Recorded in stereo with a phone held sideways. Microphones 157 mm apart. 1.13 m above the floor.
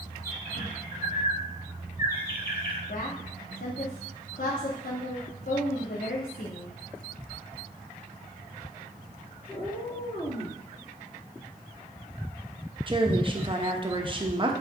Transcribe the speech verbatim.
That Tempest, clouds of thunder, foam to the very sea. Ooh. Surely, she thought afterwards, she must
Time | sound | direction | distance
0.2 | a bird | 70° left (ahead or behind) | 1.7 m
2.9 | a woman speaking | 70° left (ahead or behind) | 1.7 m
9.5 | a cat meowing | 5° left (ahead or behind) | 3 m
12.9 | a woman speaking | 30° right (ahead or behind) | 1.1 m